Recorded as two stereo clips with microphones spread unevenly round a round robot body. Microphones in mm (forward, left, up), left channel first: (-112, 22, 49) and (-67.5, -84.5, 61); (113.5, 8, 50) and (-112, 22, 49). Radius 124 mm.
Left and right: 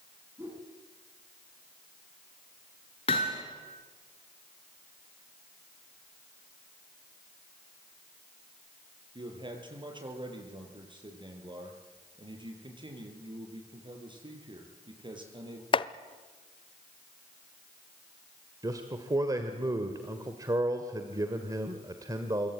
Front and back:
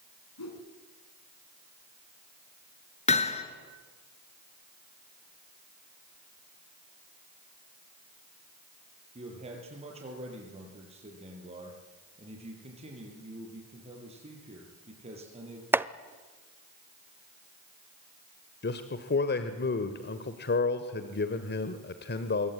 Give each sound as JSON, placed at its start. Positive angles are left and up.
{"t": 0.4, "sound": "a whoosh", "azimuth_deg": 10, "distance_m": 4.5}
{"t": 3.1, "sound": "hammering", "azimuth_deg": 60, "distance_m": 3.0}
{"t": 9.2, "sound": "a man speaking", "azimuth_deg": -120, "distance_m": 7.5}
{"t": 15.7, "sound": "chopping", "azimuth_deg": 100, "distance_m": 0.7}
{"t": 18.6, "sound": "a man speaking", "azimuth_deg": -10, "distance_m": 1.6}